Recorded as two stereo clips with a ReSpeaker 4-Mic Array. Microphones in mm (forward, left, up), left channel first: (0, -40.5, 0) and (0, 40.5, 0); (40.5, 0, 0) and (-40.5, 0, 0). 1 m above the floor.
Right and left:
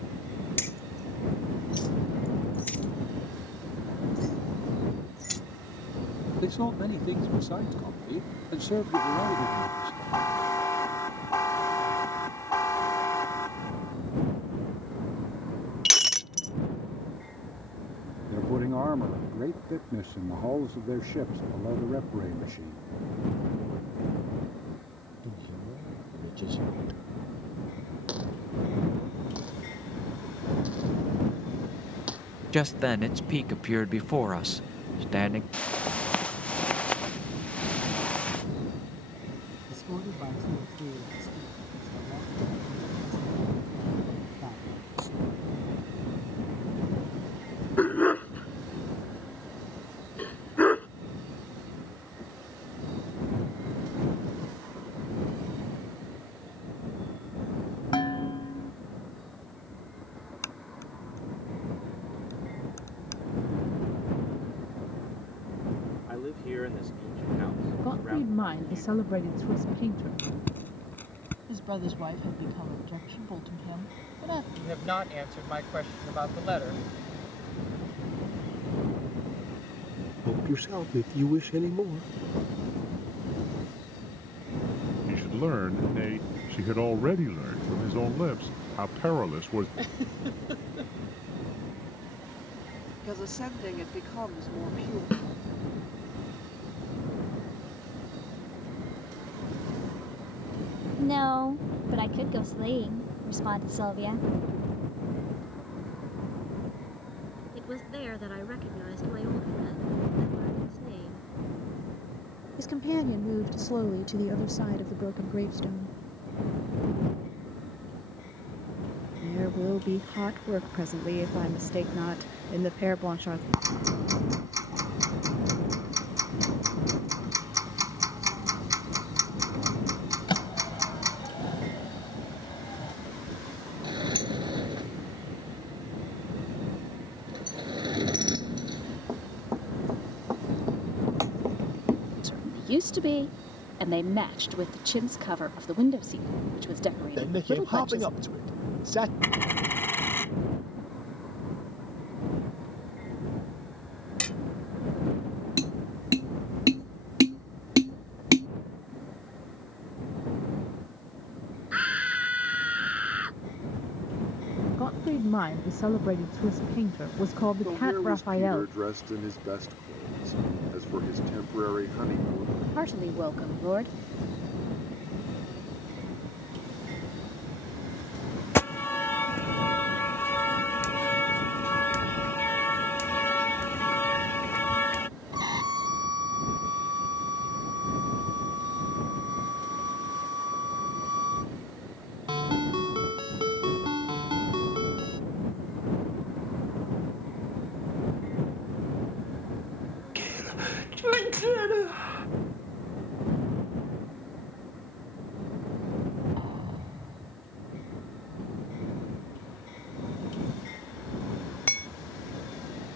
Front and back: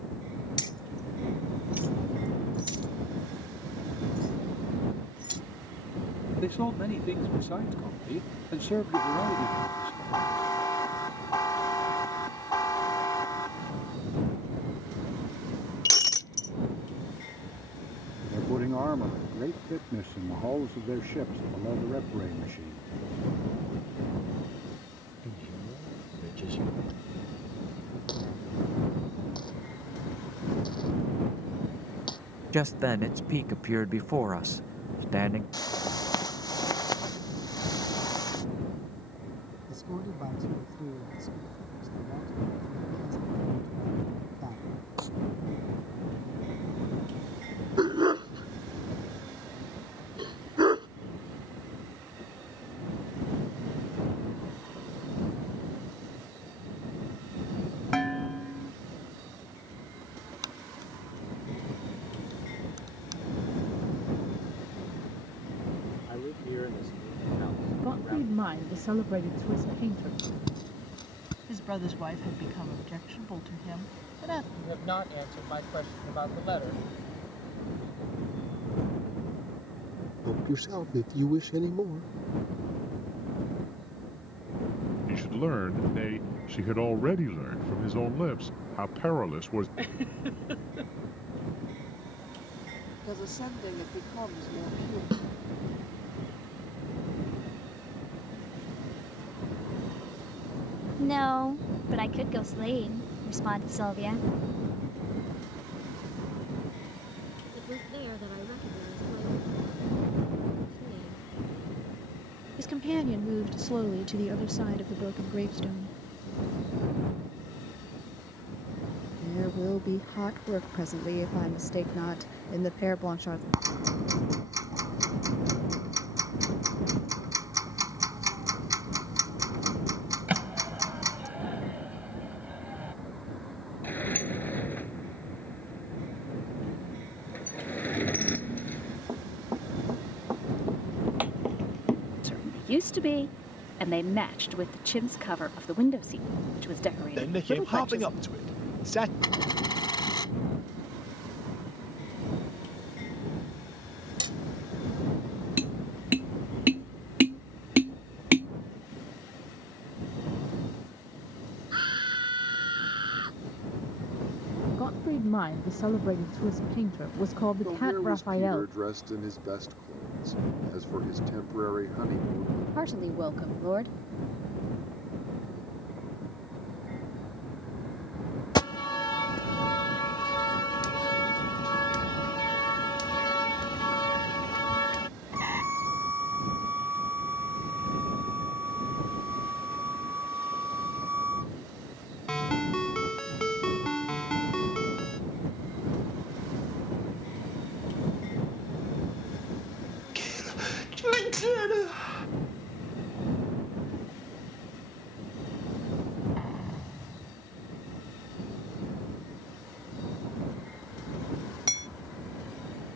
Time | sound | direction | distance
0.6 | keys jangling | 30° right | ?
6.4 | a man speaking | 65° right | ?
8.9 | a buzzer | 40° right | ?
15.8 | breaking glass | 5° left | ?
18.3 | a man speaking | 125° left | ?
25.2 | a man speaking | 75° left | ?
26.9 | a dropped coin | 15° left | ?
32.5 | a man speaking | 170° left | ?
35.5 | a whoosh | 20° right | ?
39.7 | a man speaking | 140° left | ?
45.0 | a drawer | 135° left | ?
47.8 | a dog barking | 160° right | ?
57.9 | dishes clattering | 85° right | ?
60.4 | a crack | 145° right | ?
66.1 | a man speaking | 10° right | ?
67.8 | a woman speaking | 130° right | ?
70.2 | tape being pulled | 25° right | ?
71.5 | a woman speaking | 95° left | ?
74.5 | a woman speaking | 5° left | ?
80.2 | a man speaking | 150° left | ?
85.1 | a man speaking | 70° left | ?
89.8 | a giggle | 110° left | ?
93.0 | a woman speaking | 10° right | ?
95.1 | a snare drum | 165° right | ?
101.0 | a woman speaking | 95° left | ?
107.5 | a woman speaking | 175° right | ?
112.6 | a woman speaking | 105° right | ?
119.2 | a woman speaking | 35° left | ?
123.5 | ticking | 135° left | ?
130.3 | a microwave | 110° right | ?
133.8 | a sliding door | 65° left | ?
139.1 | running footsteps | 140° left | ?
142.2 | a woman speaking | 70° left | ?
147.2 | a man speaking | 90° left | ?
149.2 | a dropped coin | 30° right | ?
154.2 | hammering | 165° right | ?
155.6 | tapping | 120° left | ?
161.7 | a scream | 165° left | ?
164.8 | a woman speaking | 40° right | ?
167.6 | a man speaking | 140° left | ?
172.8 | a woman speaking | 145° left | ?
178.6 | an alarm | 30° right | ?
185.3 | a violin | 120° left | ?
192.3 | a ringtone | 80° left | ?
200.2 | a sneeze | 85° left | ?
206.4 | an explosion | 85° left | ?
211.7 | hammering | 155° right | ?